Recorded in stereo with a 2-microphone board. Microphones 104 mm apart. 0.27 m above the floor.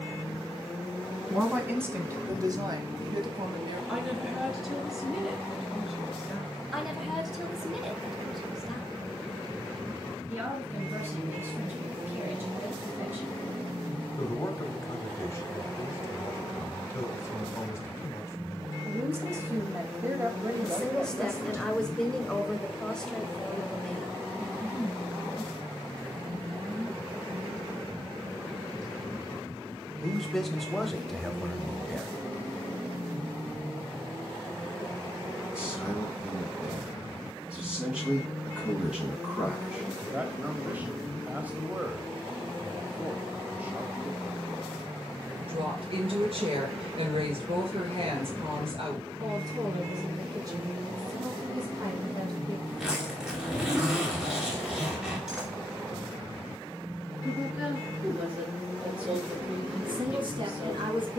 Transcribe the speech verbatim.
More by instinct than design. You hit upon the mere... I never heard till this minute. I never heard till this minute that it was that. The art of conversing with stringent carriage and with perfection. So the work of the congregation the Winston's food had cleared up ready a single step, and I was bending over the prostrate form of a man. Whose business was it to have one of them there? Silent movement. It's essentially a collision, a crash. That number pass the word. Dropped into a chair and raised both her hands, palms out. Paul told her was in the kitchen, smoking his pipe without a big. Who was it that sold the food? Single step, and I was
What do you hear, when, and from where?
1.3 s a woman speaking: 15° right (ahead or behind), 1.9 m; by 3.8 s 50° right (ahead or behind), 1.7 m
3.9 s a woman speaking: 5° right (ahead or behind), 3 m
6.7 s a woman speaking: 5° right (ahead or behind), 2.0 m
10.3 s a woman speaking: 20° right (ahead or behind), 4.5 m
14.2 s a man speaking: 25° left (ahead or behind), 1.3 m
18.9 s a woman speaking: 25° right (ahead or behind), 1.5 m
20.6 s a woman speaking: 10° left (ahead or behind), 1.0 m
24.4 s a woman speaking: 30° right (ahead or behind), 2 m
30.0 s a man speaking: 5° left (ahead or behind), 0.9 m
35.5 s a man speaking: 10° right (ahead or behind), 2.5 m
40.0 s a man speaking: 15° right (ahead or behind), 0.9 m
45.4 s a woman speaking: 60° right (ahead or behind), 4 m
49.2 s a woman speaking: 40° right (ahead or behind), 3 m
52.7 s a zipper: 10° right (ahead or behind), 2.5 m
57.2 s a woman speaking: 20° right (ahead or behind), 4 m
59.8 s a woman speaking: 50° right (ahead or behind), 2 m